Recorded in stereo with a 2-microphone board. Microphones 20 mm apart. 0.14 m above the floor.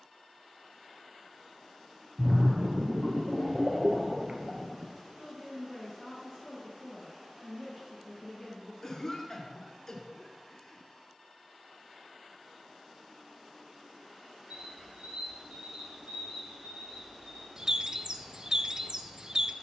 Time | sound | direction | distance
2.2 | a splash | 60° right (ahead or behind) | 1.4 m
5.2 | a woman speaking | 25° right (ahead or behind) | 2 m
8.8 | a cough | 10° left (ahead or behind) | 2 m
14.5 | a squeak | 55° right (ahead or behind) | 4 m
17.6 | a bird | 30° right (ahead or behind) | 0.6 m